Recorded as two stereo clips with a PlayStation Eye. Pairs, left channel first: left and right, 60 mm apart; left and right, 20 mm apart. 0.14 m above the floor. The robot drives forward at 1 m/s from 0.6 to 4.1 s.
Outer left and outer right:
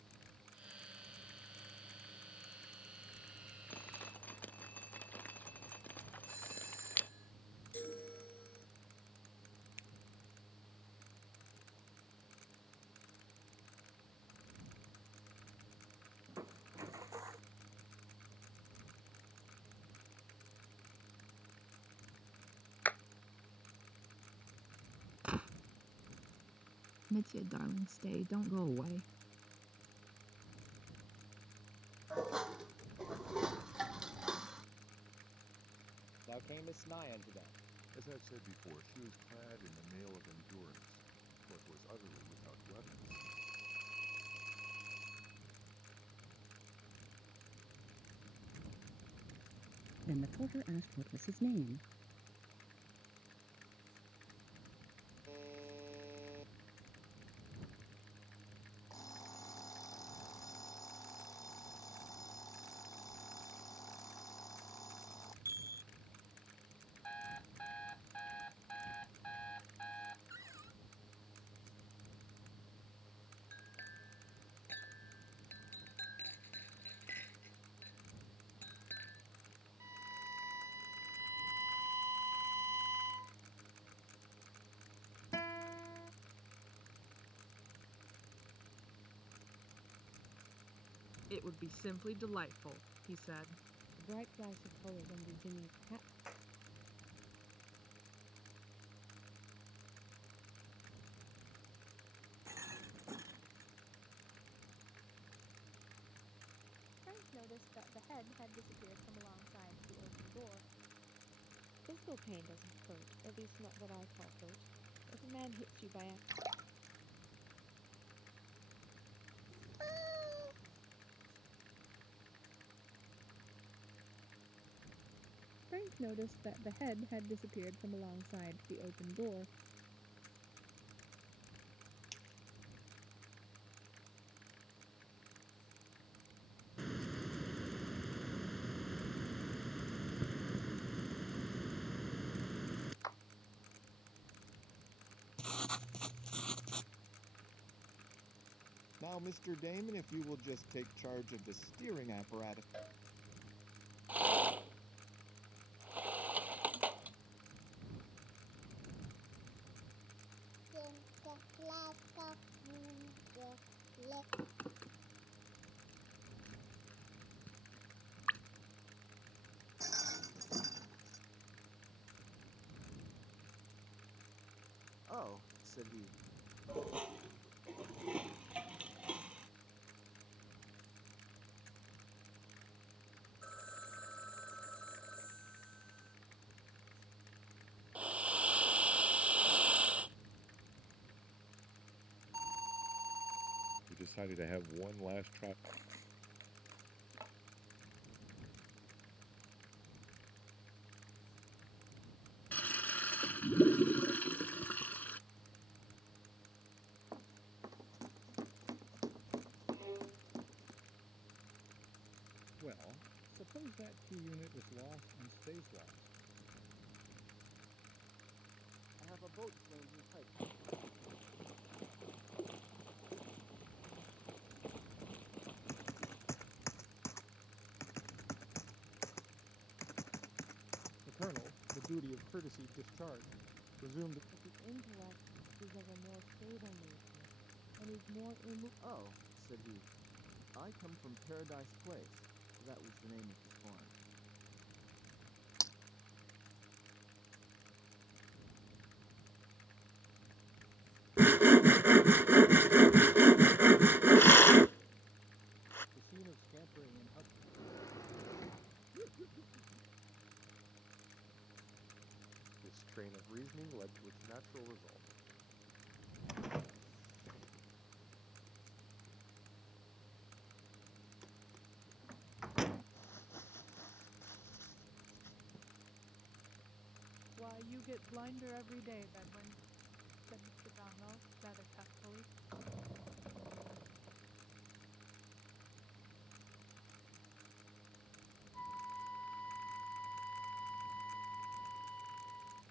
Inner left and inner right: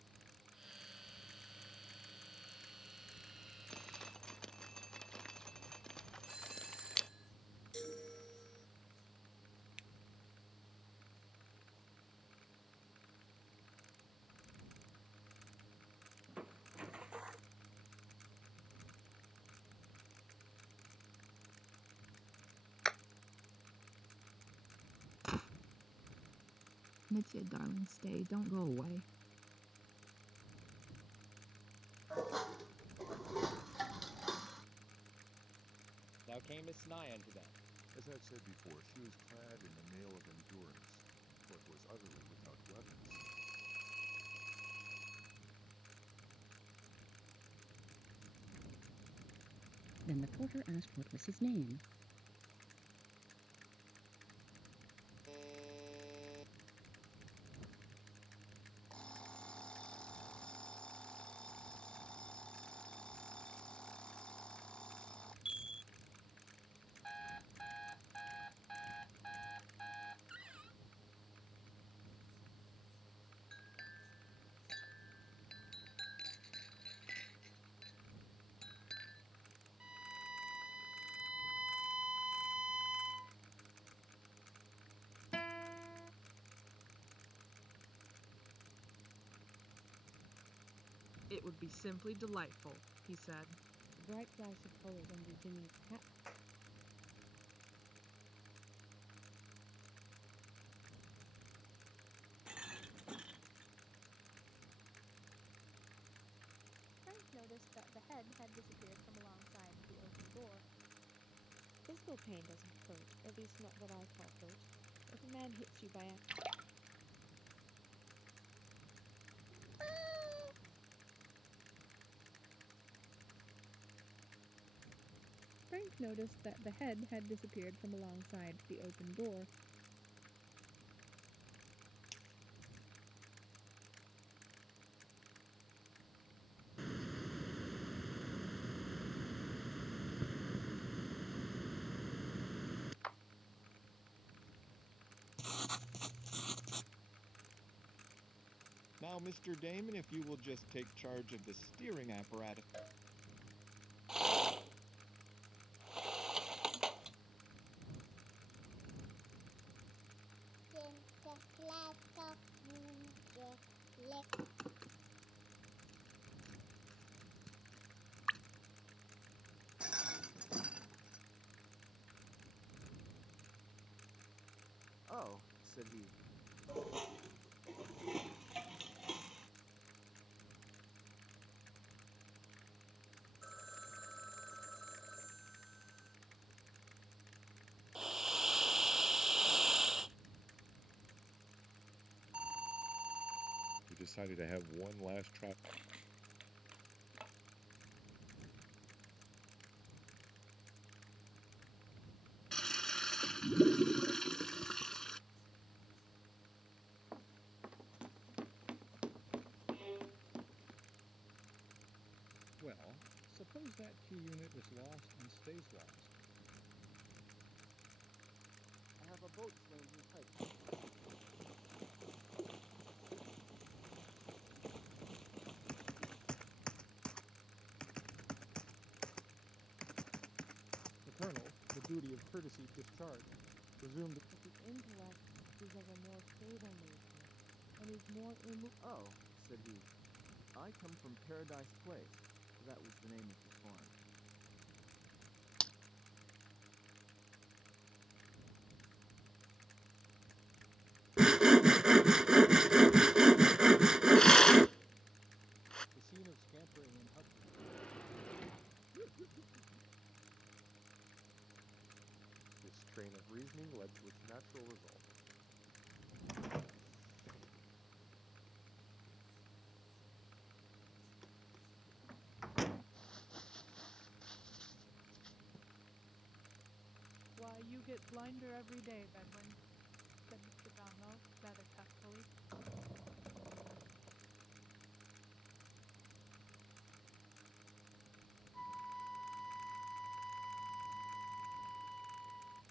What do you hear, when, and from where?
3.7 s dripping: 30° left (ahead or behind)
6.3 s a doorbell: 60° right (ahead or behind)
7.7 s a chime: 35° left (ahead or behind)
9.8 s a finger snap: 50° right (ahead or behind)
16.3 s crushing: 70° right (ahead or behind)
22.9 s a clap: 30° left (ahead or behind)
25.2 s a gunshot: 25° right (ahead or behind)
27.1 s a woman speaking: centre (ahead or behind)
32.1 s dishes clattering: 10° right (ahead or behind)
36.3 s a man speaking: 60° left (ahead or behind)
37.9 s a man speaking: 20° left (ahead or behind)
43.1 s a phone ringing: 5° right (ahead or behind)
50.1 s a woman speaking: 45° right (ahead or behind)
55.3 s a buzzer: 45° right (ahead or behind)
58.9 s an alarm clock: 80° left
65.5 s a chime: 60° right (ahead or behind)
67.0 s an alarm clock: 20° left (ahead or behind)
70.3 s a cupboard door: 65° right (ahead or behind)
73.5 s a clink: 35° left (ahead or behind)
79.8 s a violin: 50° right (ahead or behind)
85.3 s a guitar: 60° left (ahead or behind)
91.3 s a woman speaking: 20° left (ahead or behind)
94.0 s a woman speaking: 15° left (ahead or behind)
96.3 s a clap: 10° right (ahead or behind)
102.5 s a rattle: 60° right (ahead or behind)
107.1 s a woman speaking: 40° left (ahead or behind)
111.9 s a woman speaking: 20° right (ahead or behind)
116.3 s a splash: 80° right
119.5 s a cat meowing: 75° right (ahead or behind)
125.7 s a woman speaking: 60° right (ahead or behind)
132.1 s a splash: 5° left (ahead or behind)
136.8 s a hiss: 5° left (ahead or behind)
143.0 s a clap: 85° left
145.4 s writing: 15° left (ahead or behind)
149.0 s a man speaking: 65° left (ahead or behind)
152.7 s a cowbell: 15° left (ahead or behind)
154.1 s a rattle: 30° right (ahead or behind)
160.7 s singing: 65° right (ahead or behind)
164.3 s a crack: 30° left (ahead or behind)
169.8 s a rattle: 80° right
175.1 s a man speaking: 65° right (ahead or behind)
176.7 s dishes clattering: 20° right (ahead or behind)
183.4 s a phone ringing: 15° left (ahead or behind)
187.9 s a hiss: 20° right (ahead or behind)
192.3 s an alarm: 70° right (ahead or behind)
193.9 s a man speaking: 30° right (ahead or behind)
195.6 s crushing: 65° right (ahead or behind)
202.5 s a toilet flushing: 35° left (ahead or behind)
207.1 s running footsteps: 75° right (ahead or behind); by 210.7 s 90° right
209.7 s a violin: 65° right (ahead or behind)
212.6 s a man speaking: 45° right (ahead or behind)
219.0 s a man speaking: 25° right (ahead or behind)
220.3 s a rattle: 30° left (ahead or behind)
225.7 s typing on a keyboard: 55° left (ahead or behind)
231.1 s a man speaking: 5° right (ahead or behind)
234.3 s a woman speaking: 70° right (ahead or behind)
238.8 s a man speaking: 75° right (ahead or behind)
245.6 s a splash: 75° left (ahead or behind)
251.2 s sawing: 40° right (ahead or behind)
254.2 s a rattle: 45° left (ahead or behind)
255.9 s a man speaking: 35° left (ahead or behind)
257.4 s a sliding door: 70° left (ahead or behind)
258.9 s laughter: centre (ahead or behind)
262.6 s a man speaking: centre (ahead or behind)
266.3 s a door slam: 10° right (ahead or behind)
272.9 s crumpling: 45° left (ahead or behind)
277.4 s a woman speaking: 35° right (ahead or behind)
282.5 s a squeak: 10° right (ahead or behind)
288.5 s a flute: 30° left (ahead or behind)